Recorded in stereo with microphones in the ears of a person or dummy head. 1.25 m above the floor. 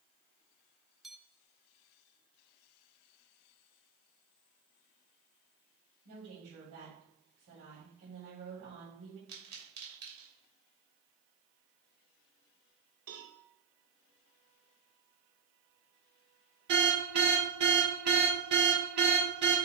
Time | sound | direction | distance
1.0 | a bell | centre (ahead or behind) | 0.5 m
6.0 | a woman speaking | 80° right | 3.5 m
9.3 | a pop | 75° right (ahead or behind) | 3 m
13.1 | a cowbell | 75° right (ahead or behind) | 1.8 m
16.7 | an alarm | 55° right (ahead or behind) | 1.8 m